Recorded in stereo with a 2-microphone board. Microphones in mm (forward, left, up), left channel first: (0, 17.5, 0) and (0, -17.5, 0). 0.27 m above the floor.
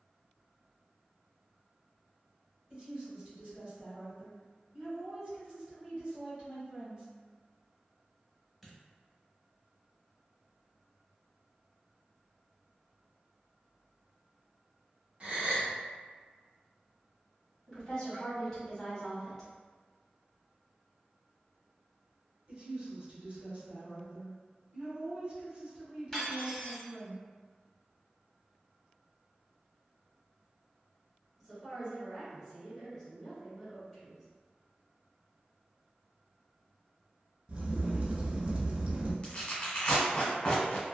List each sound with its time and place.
2.7 s a woman speaking: 25° right (ahead or behind), 1.2 m
8.6 s a dropped coin: 5° left (ahead or behind), 0.8 m
15.2 s a gasp: 35° right (ahead or behind), 0.8 m
17.7 s a woman speaking: 20° left (ahead or behind), 1.5 m
22.5 s a woman speaking: 35° right (ahead or behind), 1.2 m
26.1 s cutlery clinking: 10° left (ahead or behind), 1.0 m
31.4 s a woman speaking: 5° left (ahead or behind), 1.6 m
37.5 s a crack: 40° right (ahead or behind), 0.6 m
39.2 s tearing paper: 40° left (ahead or behind), 1.2 m